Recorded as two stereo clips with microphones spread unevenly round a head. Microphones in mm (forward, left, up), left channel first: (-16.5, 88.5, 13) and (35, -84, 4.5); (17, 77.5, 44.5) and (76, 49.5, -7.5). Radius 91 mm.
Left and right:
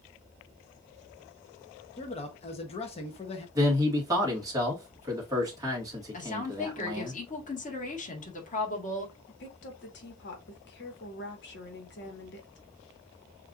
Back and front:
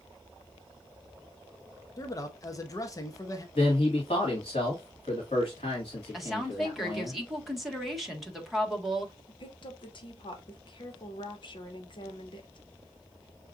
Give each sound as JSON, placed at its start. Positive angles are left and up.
{"t": 2.0, "sound": "a man speaking", "azimuth_deg": 75, "distance_m": 0.9}
{"t": 3.5, "sound": "a man speaking", "azimuth_deg": -145, "distance_m": 1.7}
{"t": 6.1, "sound": "a woman speaking", "azimuth_deg": 55, "distance_m": 1.8}
{"t": 9.3, "sound": "a woman speaking", "azimuth_deg": 115, "distance_m": 1.4}